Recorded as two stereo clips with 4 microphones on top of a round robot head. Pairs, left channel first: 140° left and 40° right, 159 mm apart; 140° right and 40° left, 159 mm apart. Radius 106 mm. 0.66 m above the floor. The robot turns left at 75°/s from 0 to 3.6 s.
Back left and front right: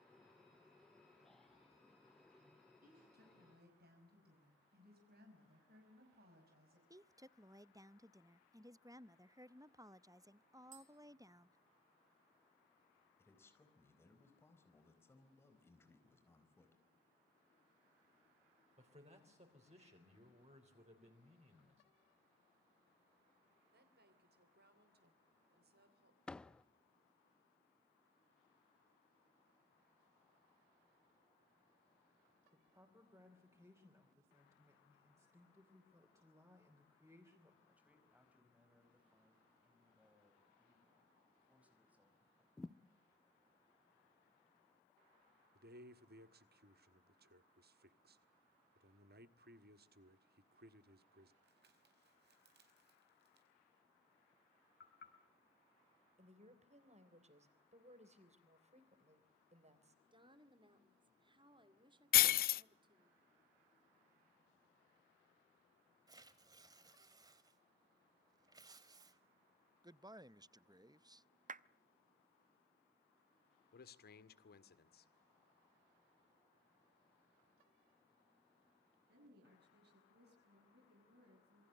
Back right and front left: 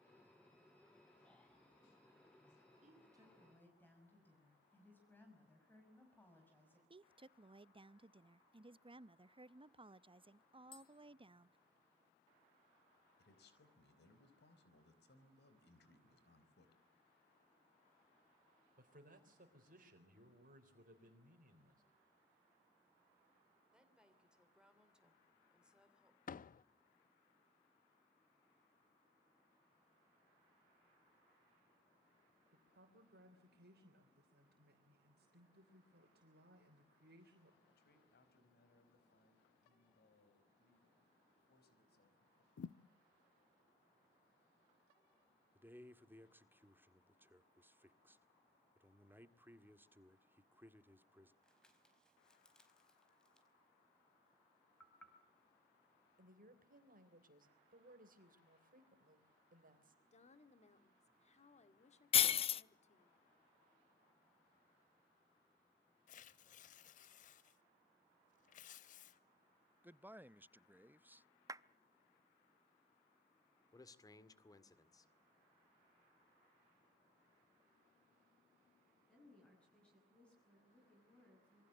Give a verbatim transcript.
Eve took Lloyd down to dinner, and his grandmother heard him apologizing all the way down. It had struck me that it was possible that some love intrigue was on foot. But for that supposition, your words would have been meaningless. Then wait until Grandma took and serve hot. The proper gratification of the sentiment he instinctively felt to lie in the creation of the truth after the manner of the five forces itself. The day for the execution of the Turk was fixed, but on the night previous to it, he quitted his prison. In the European languages, the word is used more frequently in that dawn in the mountains. How I wish I could describe it to you. Goodbye, Mister Graves. What a strange coincidence. Then the Archbishop whispered wicked words and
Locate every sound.
2.8 s a woman speaking: straight ahead, 5.5 m; by 6.8 s 60° right, 5.5 m
6.9 s a woman speaking: 15° left, 0.7 m
10.7 s tapping: 80° right, 5.5 m
13.2 s a man speaking: 145° right, 4.5 m
18.8 s a man speaking: 5° left, 4 m
23.7 s a woman speaking: 45° right, 3 m
26.3 s a door slam: 135° right, 0.6 m
32.5 s a woman speaking: 30° left, 3.5 m
37.7 s a man speaking: 120° right, 4.5 m
42.6 s a thud: 130° right, 0.5 m
45.5 s a man speaking: 35° right, 1.6 m
51.4 s crumpling: 55° right, 4.5 m
54.8 s knocking: 135° left, 5 m
56.2 s a woman speaking: 10° left, 3 m
60.0 s a woman speaking: 95° right, 2.5 m
62.1 s breaking glass: 165° left, 0.6 m
66.1 s tearing paper: 105° right, 0.6 m
69.8 s a man speaking: 20° right, 0.6 m
71.5 s a clap: 25° right, 0.7 m
73.7 s a man speaking: 155° left, 2 m
79.1 s a woman speaking: 55° right, 8.5 m